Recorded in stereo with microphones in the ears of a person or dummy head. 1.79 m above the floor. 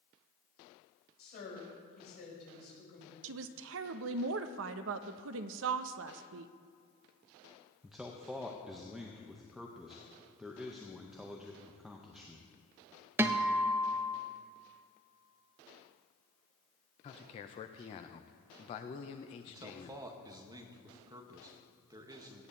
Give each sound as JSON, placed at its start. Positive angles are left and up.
{"t": 1.2, "sound": "a woman speaking", "side_deg": 55, "distance_m": 4.5}
{"t": 3.2, "sound": "a woman speaking", "side_deg": -75, "distance_m": 0.6}
{"t": 7.8, "sound": "a man speaking", "side_deg": -5, "distance_m": 0.8}
{"t": 13.2, "sound": "a guitar", "side_deg": -15, "distance_m": 0.6}
{"t": 17.0, "sound": "a man speaking", "side_deg": 25, "distance_m": 0.5}
{"t": 19.5, "sound": "a man speaking", "side_deg": -20, "distance_m": 1.2}